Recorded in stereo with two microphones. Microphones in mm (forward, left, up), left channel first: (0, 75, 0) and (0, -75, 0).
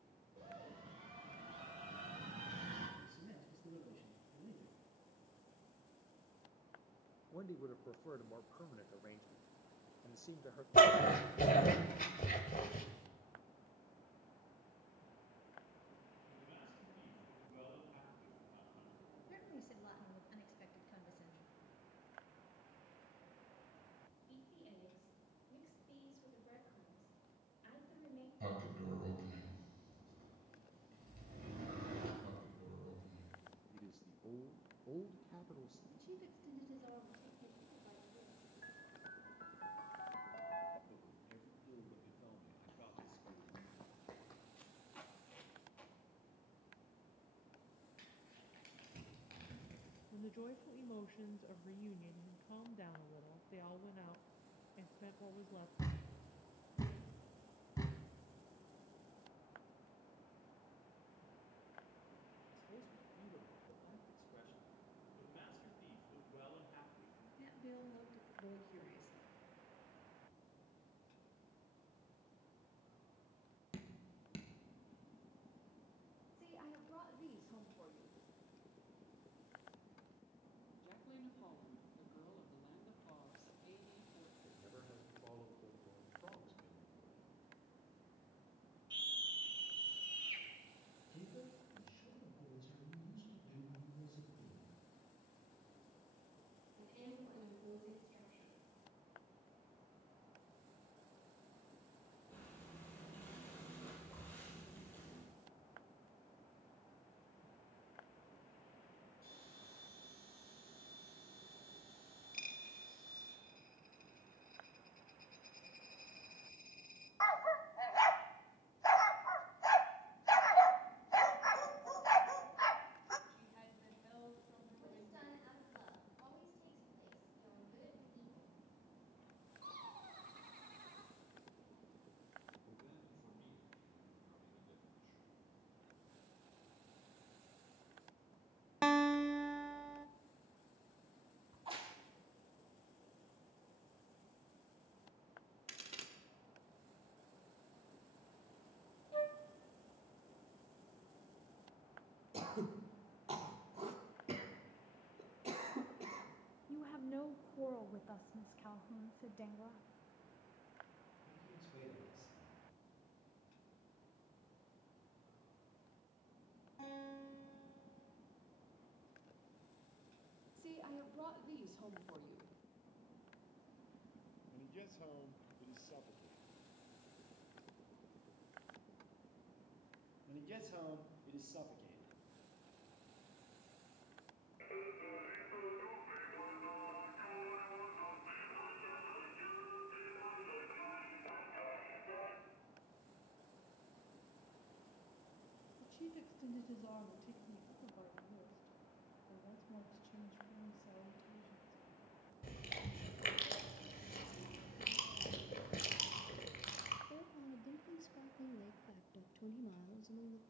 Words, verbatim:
Cement is the revolution, really. Wendy would have preferred a more permanent arrangement, and it seemed to her. Certainly, said Lawton with unexpected condescension. Beat the eggs, mix these with the breadcrumbs, add the remaining. Pocket door opening. Pocket door opening. It is the old, old Capitol. The chief extended his arm to take Dick by the wrist. But with every blow that befell me, I felt his spirit weaken. When the joyful emotions of reunion had calmed down a little, they all went out and spent what was left. His face was beautiful, but lacked expression. For the master thief lived well and happily. Aunt Bill looked at the boy curiously. See, I have brought these home for you. Jacqueline of Holland, the girl of the land of fogs, A D fourteen. It never has befallen Coldborn. Frogs came before you. Jacob, the Shadow Boys are used to do when he was a baby. An animal in imposing structure. You have no quarrel with us, Miss Calhoun, said Dangla. We can persuade Alexei. See, I have brought these home for you. When he gets home, it is suffocating. When he gets home, it is suffocating. The chief extended his arm to take the other by the wrist. They once more exchanged friendly salutations. Thereupon a dimpling, sparkling lake backed up twenty miles among the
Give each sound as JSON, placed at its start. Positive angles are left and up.
{"t": 0.4, "sound": "a scream", "side_deg": -55, "distance_m": 4.0}
{"t": 3.0, "sound": "a man speaking", "side_deg": -65, "distance_m": 7.0}
{"t": 7.3, "sound": "a man speaking", "side_deg": 20, "distance_m": 0.7}
{"t": 10.7, "sound": "a dog barking", "side_deg": 65, "distance_m": 1.8}
{"t": 16.3, "sound": "a man speaking", "side_deg": -75, "distance_m": 7.5}
{"t": 19.3, "sound": "a woman speaking", "side_deg": 75, "distance_m": 1.6}
{"t": 24.3, "sound": "a woman speaking", "side_deg": 45, "distance_m": 5.5}
{"t": 28.4, "sound": "a sliding door", "side_deg": -75, "distance_m": 4.5}
{"t": 32.2, "sound": "a sliding door", "side_deg": -75, "distance_m": 8.0}
{"t": 33.7, "sound": "a man speaking", "side_deg": -5, "distance_m": 0.6}
{"t": 35.9, "sound": "a woman speaking", "side_deg": -80, "distance_m": 2.5}
{"t": 38.6, "sound": "a piano", "side_deg": 75, "distance_m": 0.5}
{"t": 40.9, "sound": "a man speaking", "side_deg": 70, "distance_m": 2.5}
{"t": 42.7, "sound": "running footsteps", "side_deg": 40, "distance_m": 2.5}
{"t": 44.6, "sound": "tape being pulled", "side_deg": 10, "distance_m": 1.8}
{"t": 48.0, "sound": "crumpling", "side_deg": -85, "distance_m": 4.0}
{"t": 50.1, "sound": "a woman speaking", "side_deg": 60, "distance_m": 0.5}
{"t": 55.8, "sound": "a thud", "side_deg": 20, "distance_m": 1.2}
{"t": 62.6, "sound": "a man speaking", "side_deg": 60, "distance_m": 1.4}
{"t": 65.2, "sound": "a man speaking", "side_deg": 75, "distance_m": 4.0}
{"t": 67.4, "sound": "a woman speaking", "side_deg": 85, "distance_m": 1.9}
{"t": 73.7, "sound": "dripping", "side_deg": 35, "distance_m": 1.6}
{"t": 76.4, "sound": "a woman speaking", "side_deg": 5, "distance_m": 1.9}
{"t": 80.8, "sound": "a woman speaking", "side_deg": 40, "distance_m": 2.0}
{"t": 84.4, "sound": "a man speaking", "side_deg": 0, "distance_m": 3.0}
{"t": 88.9, "sound": "a scream", "side_deg": -30, "distance_m": 4.0}
{"t": 91.1, "sound": "a man speaking", "side_deg": 30, "distance_m": 7.5}
{"t": 96.8, "sound": "a woman speaking", "side_deg": -70, "distance_m": 6.5}
{"t": 102.3, "sound": "breathing", "side_deg": 10, "distance_m": 5.0}
{"t": 109.2, "sound": "a bell", "side_deg": -85, "distance_m": 6.0}
{"t": 112.3, "sound": "a dropped coin", "side_deg": 65, "distance_m": 0.7}
{"t": 117.2, "sound": "a dog barking", "side_deg": 25, "distance_m": 0.6}
{"t": 123.3, "sound": "a woman speaking", "side_deg": 0, "distance_m": 6.0}
{"t": 124.8, "sound": "a woman speaking", "side_deg": -20, "distance_m": 6.5}
{"t": 129.6, "sound": "laughter", "side_deg": -70, "distance_m": 0.9}
{"t": 132.7, "sound": "a man speaking", "side_deg": -50, "distance_m": 2.5}
{"t": 138.8, "sound": "a guitar", "side_deg": -5, "distance_m": 0.6}
{"t": 141.5, "sound": "a crack", "side_deg": -35, "distance_m": 1.8}
{"t": 145.7, "sound": "a crack", "side_deg": -45, "distance_m": 1.5}
{"t": 149.1, "sound": "a flute", "side_deg": 35, "distance_m": 0.8}
{"t": 152.3, "sound": "throat clearing", "side_deg": -40, "distance_m": 1.6}
{"t": 156.7, "sound": "a woman speaking", "side_deg": 10, "distance_m": 0.7}
{"t": 161.3, "sound": "a man speaking", "side_deg": 35, "distance_m": 9.5}
{"t": 166.8, "sound": "a guitar", "side_deg": 45, "distance_m": 10.0}
{"t": 170.6, "sound": "a woman speaking", "side_deg": -30, "distance_m": 1.8}
{"t": 174.5, "sound": "a man speaking", "side_deg": 55, "distance_m": 0.9}
{"t": 180.3, "sound": "a man speaking", "side_deg": -70, "distance_m": 1.9}
{"t": 184.6, "sound": "singing", "side_deg": 60, "distance_m": 2.5}
{"t": 195.8, "sound": "a woman speaking", "side_deg": 55, "distance_m": 2.0}
{"t": 202.4, "sound": "chewing", "side_deg": 70, "distance_m": 1.7}
{"t": 207.1, "sound": "a woman speaking", "side_deg": 55, "distance_m": 0.7}